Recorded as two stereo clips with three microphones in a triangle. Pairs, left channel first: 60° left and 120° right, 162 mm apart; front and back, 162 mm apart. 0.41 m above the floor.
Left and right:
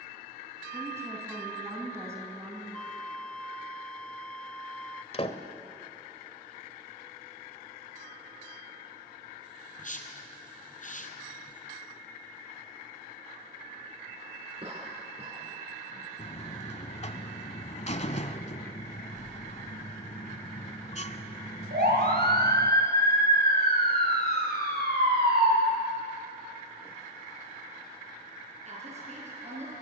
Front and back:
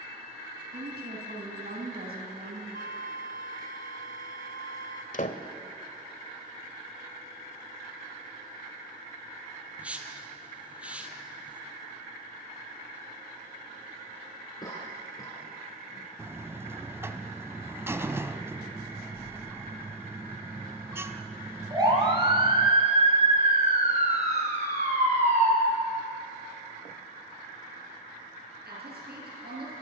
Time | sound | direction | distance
0.7 | a woman speaking | 165° left | 4 m
2.7 | a flute | 145° left | 0.6 m
5.1 | a door slam | 15° left | 1.4 m
9.8 | a whoosh | 100° left | 2 m
14.6 | a cough | 65° right | 4 m
16.2 | a buzzer | 105° left | 1.1 m
21.7 | a siren | 115° right | 4.5 m
28.6 | a woman speaking | 165° right | 8 m